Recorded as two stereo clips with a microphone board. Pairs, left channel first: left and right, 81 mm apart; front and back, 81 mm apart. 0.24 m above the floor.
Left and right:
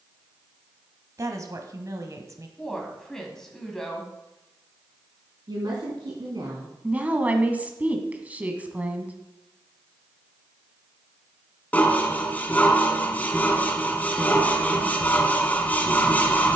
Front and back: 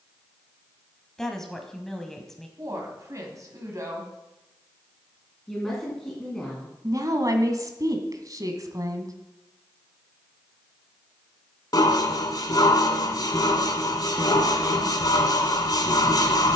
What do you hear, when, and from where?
1.2 s a woman speaking: 85° right, 1.2 m
2.6 s a woman speaking: 170° left, 2.0 m
5.5 s a woman speaking: 80° right, 2.5 m
6.8 s a woman speaking: 155° right, 1.5 m
11.7 s dishes clattering: 20° left, 1.3 m